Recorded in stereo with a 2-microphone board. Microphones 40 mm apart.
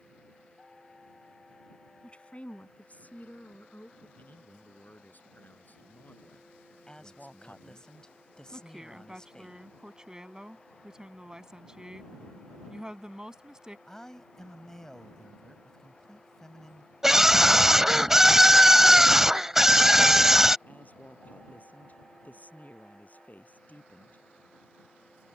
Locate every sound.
2.0 s a woman speaking: 25° left (ahead or behind); by 4.1 s 50° left (ahead or behind)
4.2 s a man speaking: 50° left (ahead or behind)
6.9 s a woman speaking: 20° left (ahead or behind)
8.5 s a woman speaking: 20° right (ahead or behind)
13.9 s a man speaking: 10° left (ahead or behind)
17.0 s a scream: 10° right (ahead or behind)
20.7 s a woman speaking: 45° left (ahead or behind)